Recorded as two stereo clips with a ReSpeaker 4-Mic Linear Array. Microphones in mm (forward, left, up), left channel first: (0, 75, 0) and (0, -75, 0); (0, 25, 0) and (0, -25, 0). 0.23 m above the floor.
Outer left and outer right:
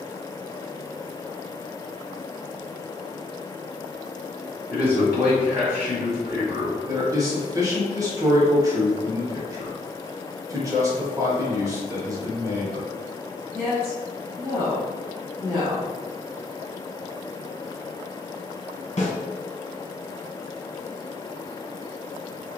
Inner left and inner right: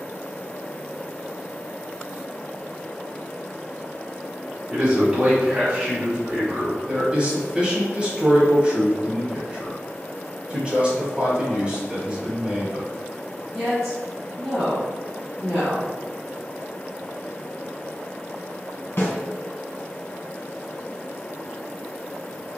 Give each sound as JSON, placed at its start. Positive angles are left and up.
{"t": 4.7, "sound": "a man speaking", "side_deg": -15, "distance_m": 1.4}
{"t": 6.9, "sound": "a man speaking", "side_deg": -20, "distance_m": 1.2}
{"t": 13.5, "sound": "a woman speaking", "side_deg": 10, "distance_m": 2.0}
{"t": 19.0, "sound": "a snare drum", "side_deg": 45, "distance_m": 1.5}